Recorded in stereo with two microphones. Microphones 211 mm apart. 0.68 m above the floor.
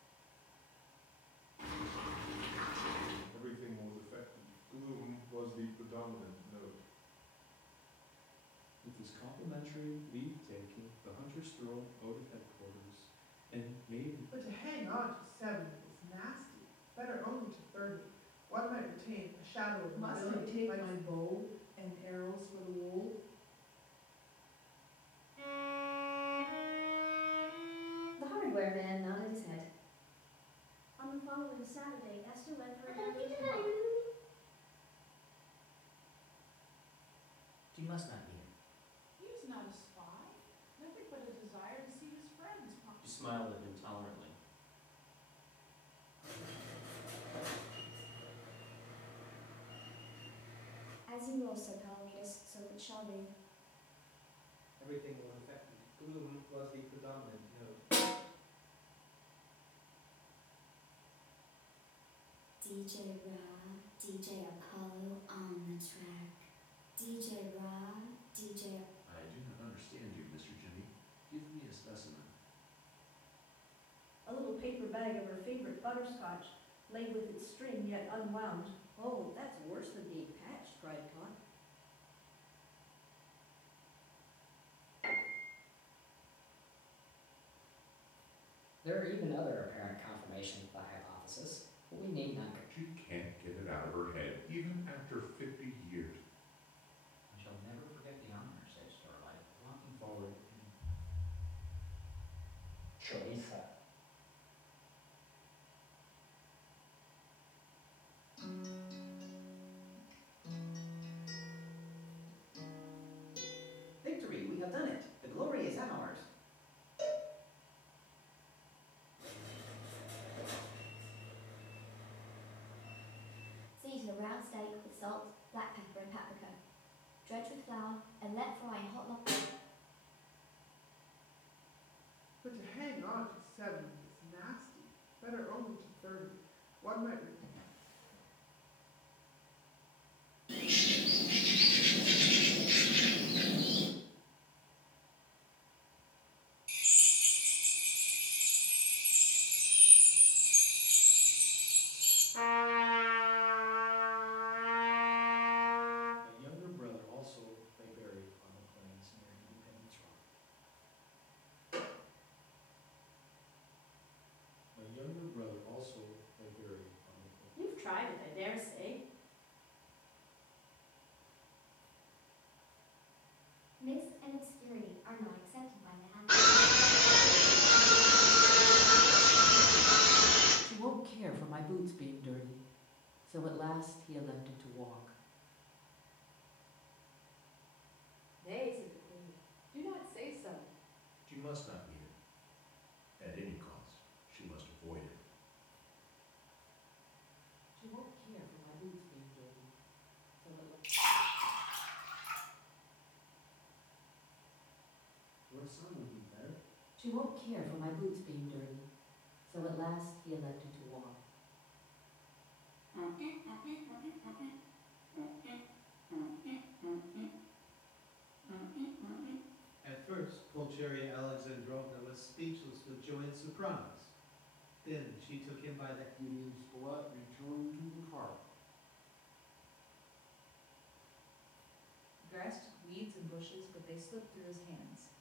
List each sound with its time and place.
1.6 s boiling: 35° right (ahead or behind), 0.7 m
3.3 s a man speaking: 30° right (ahead or behind), 1.0 m
8.8 s a man speaking: 30° left (ahead or behind), 1.0 m
14.3 s a woman speaking: 15° right (ahead or behind), 1.8 m
19.9 s a woman speaking: 20° left (ahead or behind), 1.1 m
25.4 s a violin: 40° right (ahead or behind), 1.6 m
28.2 s a woman speaking: 10° left (ahead or behind), 0.9 m
31.0 s a woman speaking: 10° left (ahead or behind), 1.5 m
32.9 s singing: 20° right (ahead or behind), 1.1 m
37.7 s a man speaking: 20° left (ahead or behind), 0.5 m
39.2 s a woman speaking: 20° right (ahead or behind), 0.7 m
43.0 s a man speaking: 25° right (ahead or behind), 1.7 m
46.2 s a squeak: 10° left (ahead or behind), 2.0 m
51.1 s a woman speaking: centre (ahead or behind), 0.6 m
54.8 s a man speaking: 35° right (ahead or behind), 0.6 m
57.9 s a snare drum: 10° left (ahead or behind), 1.0 m
62.6 s a woman speaking: 25° right (ahead or behind), 0.7 m
69.0 s a man speaking: 25° left (ahead or behind), 1.0 m
74.3 s a woman speaking: 5° right (ahead or behind), 1.3 m
79.0 s a woman speaking: 10° right (ahead or behind), 0.5 m
85.0 s a piano: 25° right (ahead or behind), 0.8 m
88.8 s a man speaking: 25° left (ahead or behind), 0.6 m
92.7 s a man speaking: 40° left (ahead or behind), 0.8 m
97.3 s a man speaking: 10° right (ahead or behind), 1.8 m
100.8 s an explosion: 15° left (ahead or behind), 0.7 m
103.0 s a man speaking: 15° right (ahead or behind), 1.4 m
108.4 s a guitar: 20° left (ahead or behind), 0.5 m
114.0 s a man speaking: 30° right (ahead or behind), 1.8 m
117.0 s a cowbell: 30° right (ahead or behind), 1.5 m
119.2 s a squeak: 60° left (ahead or behind), 0.8 m
123.8 s a woman speaking: 25° left (ahead or behind), 1.2 m
129.3 s a snare drum: 5° left (ahead or behind), 1.9 m
132.4 s a woman speaking: 15° left (ahead or behind), 0.6 m
137.4 s a drawer: 20° left (ahead or behind), 1.7 m
140.5 s a bird: 25° right (ahead or behind), 0.6 m
146.7 s a drill: 45° right (ahead or behind), 0.5 m
152.3 s a trumpet: 30° left (ahead or behind), 1.2 m
156.2 s a man speaking: 5° right (ahead or behind), 0.5 m
161.7 s a gunshot: 45° right (ahead or behind), 0.6 m
164.7 s a man speaking: 50° left (ahead or behind), 1.0 m
167.6 s a woman speaking: 10° right (ahead or behind), 1.1 m
173.8 s a woman speaking: 15° right (ahead or behind), 1.4 m
176.3 s a scream: 10° left (ahead or behind), 0.6 m
180.7 s a woman speaking: centre (ahead or behind), 0.5 m
188.4 s a woman speaking: 10° right (ahead or behind), 0.6 m
191.3 s a man speaking: centre (ahead or behind), 0.7 m
197.8 s a woman speaking: 30° left (ahead or behind), 1.0 m
200.8 s a splash: 40° left (ahead or behind), 0.6 m
205.5 s a man speaking: 15° left (ahead or behind), 0.8 m
207.0 s a woman speaking: centre (ahead or behind), 1.8 m
212.9 s a squeak: 40° right (ahead or behind), 1.1 m
219.8 s a man speaking: 35° left (ahead or behind), 1.2 m
226.1 s a man speaking: 10° left (ahead or behind), 0.5 m
232.2 s a woman speaking: centre (ahead or behind), 1.0 m